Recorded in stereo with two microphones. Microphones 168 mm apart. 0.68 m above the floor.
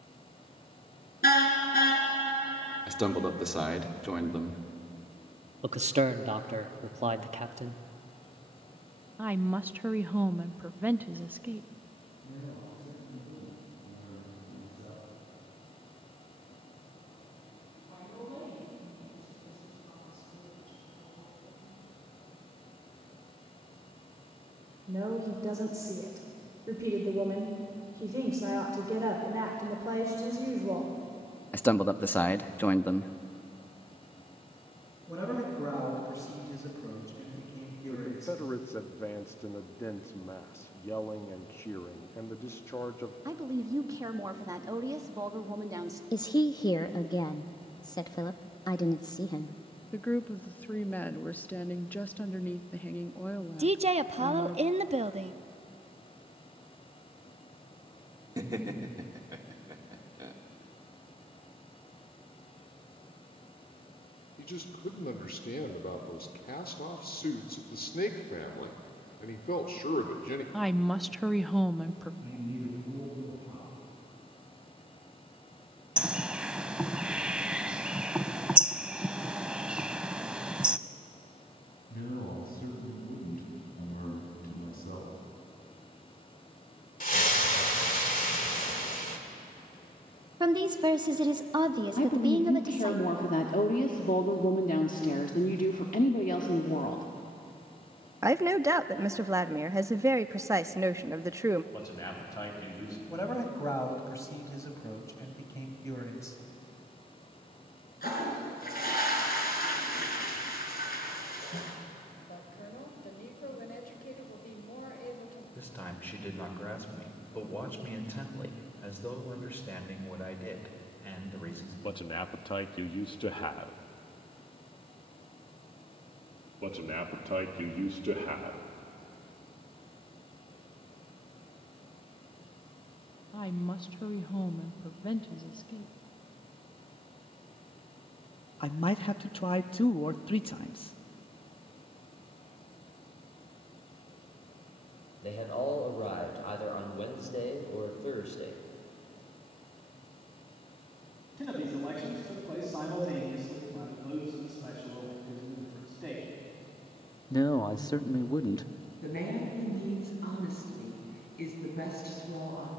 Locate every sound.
1.2 s a car horn: 70° left (ahead or behind), 5 m
2.9 s a man speaking: 5° right (ahead or behind), 1.3 m
5.6 s a man speaking: 45° right (ahead or behind), 0.9 m
9.2 s a woman speaking: 10° right (ahead or behind), 0.5 m
12.2 s a man speaking: 65° left (ahead or behind), 6 m
17.9 s a woman speaking: 35° left (ahead or behind), 7.5 m
24.9 s a woman speaking: 20° right (ahead or behind), 2.5 m
31.5 s a man speaking: 10° left (ahead or behind), 0.7 m
35.1 s a man speaking: 20° left (ahead or behind), 8 m
37.9 s a man speaking: 15° left (ahead or behind), 1.2 m
43.2 s a woman speaking: 20° right (ahead or behind), 1.3 m
46.1 s a woman speaking: 25° left (ahead or behind), 0.7 m
49.9 s a woman speaking: 10° left (ahead or behind), 0.7 m
53.6 s a woman speaking: 40° right (ahead or behind), 0.6 m
58.4 s laughter: 20° right (ahead or behind), 2 m
64.4 s a man speaking: 70° left (ahead or behind), 1.5 m
70.5 s a woman speaking: centre (ahead or behind), 0.6 m
72.2 s a man speaking: 20° right (ahead or behind), 7.5 m
76.0 s a bird: 5° right (ahead or behind), 0.5 m
81.9 s a man speaking: 65° left (ahead or behind), 5 m
87.0 s a splash: 60° left (ahead or behind), 2.5 m
90.4 s a woman speaking: 25° right (ahead or behind), 1.2 m
92.0 s a woman speaking: 55° left (ahead or behind), 1.3 m
98.2 s a woman speaking: 20° right (ahead or behind), 0.6 m
101.7 s a man speaking: 20° left (ahead or behind), 5 m
103.1 s a man speaking: 20° left (ahead or behind), 3.5 m
108.0 s a toilet flushing: 65° left (ahead or behind), 4 m
112.3 s a woman speaking: 65° left (ahead or behind), 3.5 m
115.5 s a man speaking: 15° left (ahead or behind), 3 m
121.8 s a man speaking: 30° left (ahead or behind), 0.9 m
126.6 s a man speaking: 45° right (ahead or behind), 1.5 m
133.3 s a woman speaking: 30° left (ahead or behind), 0.7 m
138.6 s a man speaking: 35° left (ahead or behind), 0.6 m
145.2 s a man speaking: 45° left (ahead or behind), 2.5 m
151.4 s a man speaking: centre (ahead or behind), 4.5 m
157.3 s a man speaking: 25° left (ahead or behind), 0.8 m
159.0 s a woman speaking: 75° left (ahead or behind), 5.5 m